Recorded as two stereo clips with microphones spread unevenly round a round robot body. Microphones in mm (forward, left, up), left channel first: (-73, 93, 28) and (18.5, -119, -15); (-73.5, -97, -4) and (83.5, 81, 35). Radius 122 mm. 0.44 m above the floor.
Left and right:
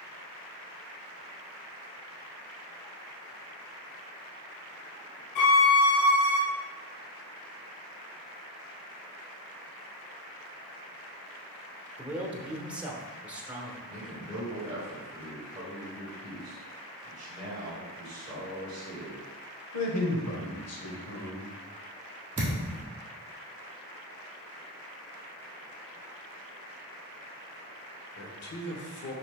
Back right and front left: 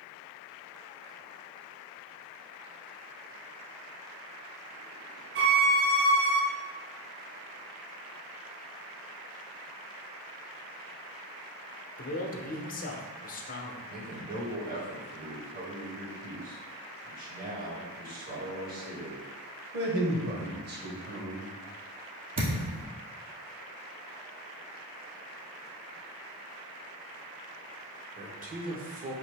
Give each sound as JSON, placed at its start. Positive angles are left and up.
{"t": 5.3, "sound": "a violin", "azimuth_deg": 100, "distance_m": 1.9}
{"t": 12.0, "sound": "a man speaking", "azimuth_deg": -140, "distance_m": 1.0}
{"t": 13.9, "sound": "a man speaking", "azimuth_deg": -5, "distance_m": 2.5}
{"t": 19.7, "sound": "a man speaking", "azimuth_deg": 95, "distance_m": 1.5}
{"t": 22.4, "sound": "a thud", "azimuth_deg": -5, "distance_m": 1.9}
{"t": 28.2, "sound": "a man speaking", "azimuth_deg": 95, "distance_m": 1.4}